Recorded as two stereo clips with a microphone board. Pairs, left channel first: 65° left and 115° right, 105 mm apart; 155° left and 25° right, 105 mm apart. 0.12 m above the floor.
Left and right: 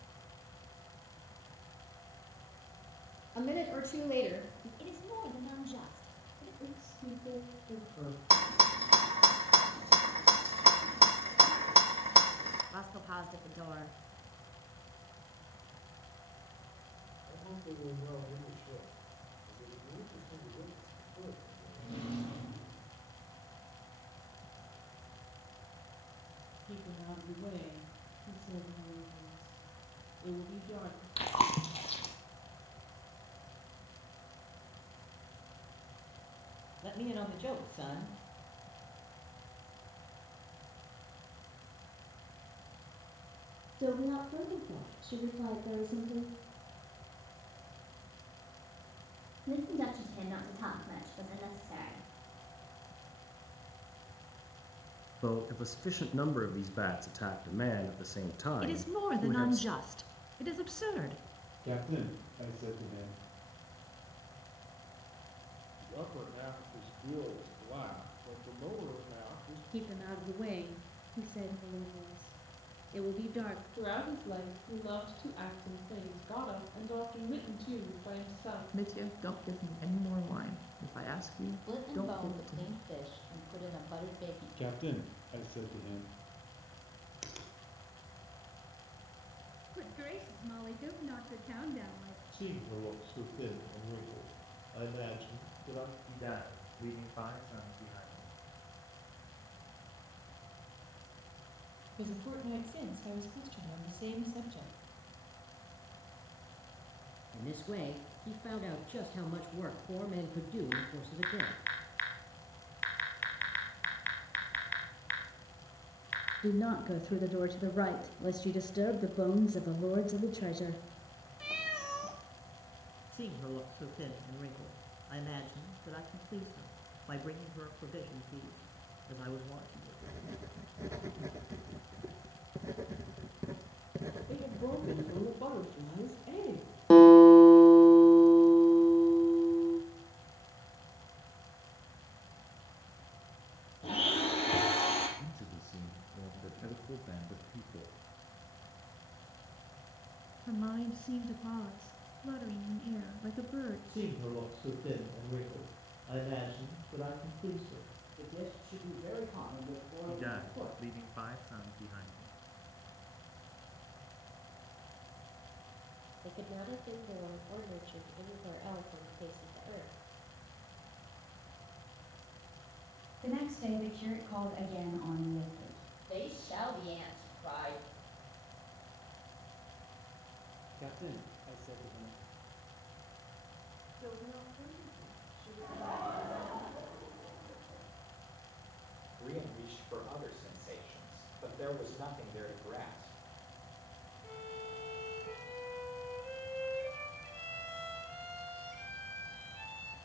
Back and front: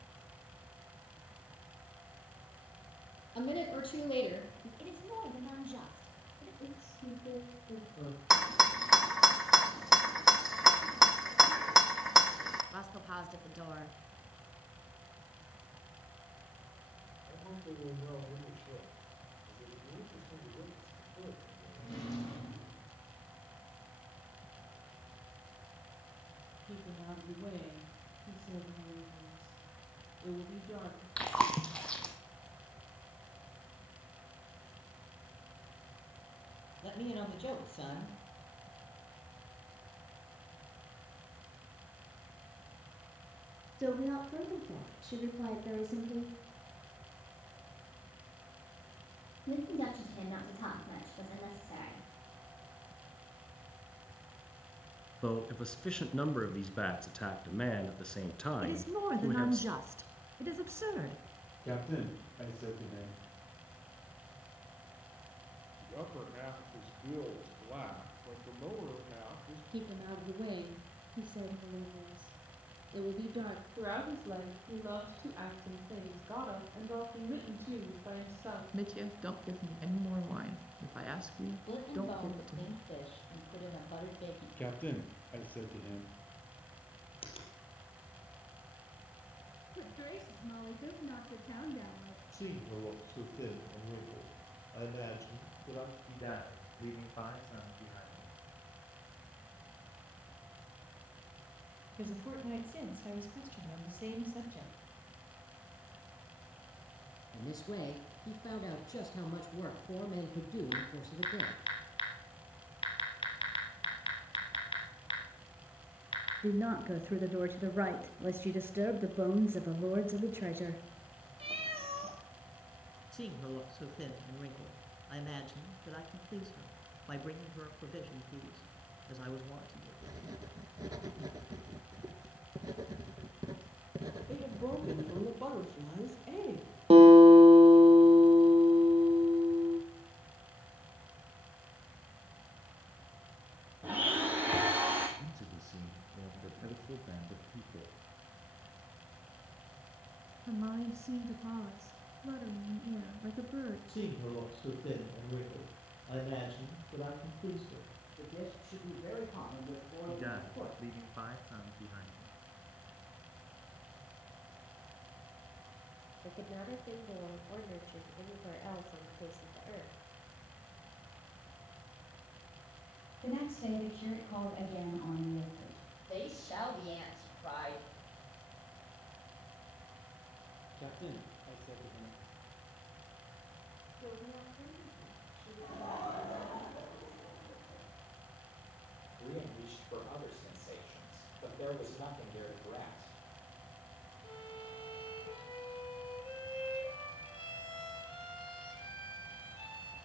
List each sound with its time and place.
3.4 s a woman speaking: 135° left, 3 m
4.8 s a woman speaking: 55° left, 3.5 m
6.6 s a woman speaking: 150° left, 4.5 m
8.3 s a rattle: 110° right, 1.2 m
12.7 s a woman speaking: 95° right, 1.4 m
17.3 s a man speaking: 90° left, 8 m
21.7 s a drawer: 105° left, 5 m
26.7 s a woman speaking: 70° left, 4.5 m
31.2 s chewing: 75° left, 1.5 m
36.8 s a man speaking: 145° left, 4 m
43.8 s a woman speaking: 105° right, 2.5 m
49.5 s a woman speaking: 175° right, 7.5 m
55.2 s a man speaking: 85° left, 1.2 m
58.6 s a woman speaking: 10° right, 1.1 m
61.6 s a man speaking: 130° right, 5 m
65.8 s a man speaking: 100° right, 3 m
69.7 s a woman speaking: 40° right, 2.0 m
73.8 s a woman speaking: 45° left, 4.5 m
78.7 s a woman speaking: 45° left, 1.2 m
81.7 s a woman speaking: 160° left, 4.5 m
84.6 s a man speaking: 85° left, 2.5 m
87.2 s a finger snap: 160° left, 2.5 m
89.7 s a woman speaking: 170° left, 1.6 m
92.3 s a man speaking: 100° left, 4 m
96.1 s a man speaking: 115° left, 5.5 m
101.9 s a woman speaking: 95° right, 3 m
107.3 s a man speaking: 135° left, 1.7 m
110.7 s typing on a keyboard: 140° left, 2 m
116.4 s a woman speaking: 40° left, 1.5 m
121.4 s a cat meowing: 30° right, 1.6 m
123.1 s a man speaking: 80° left, 1.5 m
130.0 s writing: 60° right, 0.9 m
134.3 s a woman speaking: 65° left, 3 m
136.9 s a guitar: 15° right, 1.9 m
143.8 s a blender: 50° left, 2.5 m
145.2 s a man speaking: 15° left, 1.7 m
150.5 s a woman speaking: straight ahead, 1.2 m
153.9 s a man speaking: 175° left, 4 m
158.2 s a man speaking: 155° right, 4.5 m
160.1 s a man speaking: 50° right, 1.3 m
166.2 s a woman speaking: 140° right, 2.5 m
173.2 s a woman speaking: straight behind, 8.5 m
176.1 s a woman speaking: 100° left, 7.5 m
180.8 s a man speaking: 170° right, 3 m
184.0 s a woman speaking: 170° left, 8 m
185.6 s laughter: 170° left, 6 m
189.2 s a man speaking: 175° left, 9 m
194.2 s a violin: 140° left, 3 m